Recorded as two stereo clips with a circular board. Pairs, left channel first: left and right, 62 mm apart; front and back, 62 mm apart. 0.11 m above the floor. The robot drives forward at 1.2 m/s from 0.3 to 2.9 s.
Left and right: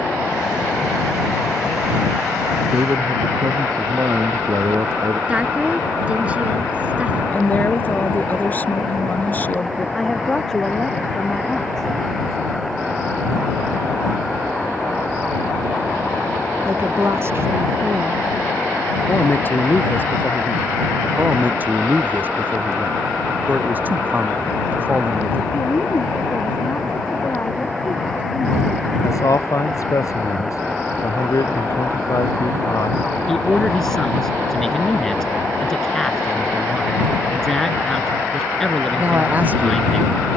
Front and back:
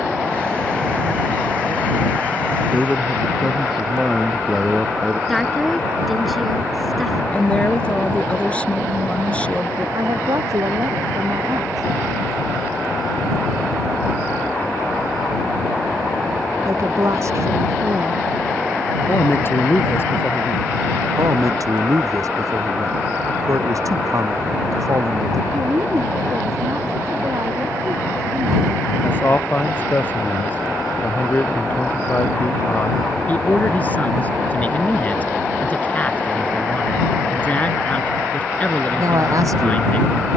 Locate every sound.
2.7 s a man speaking: 90° right; by 5.2 s 95° right
5.3 s a woman speaking: 90° right
7.3 s a woman speaking: 55° left
9.9 s a woman speaking: 170° left
16.6 s a woman speaking: 140° right
19.1 s a man speaking: 40° left
21.2 s a man speaking: 150° right
25.5 s a woman speaking: 140° left
29.0 s a man speaking: 60° left
33.3 s a man speaking: 15° left
39.0 s a man speaking: 155° right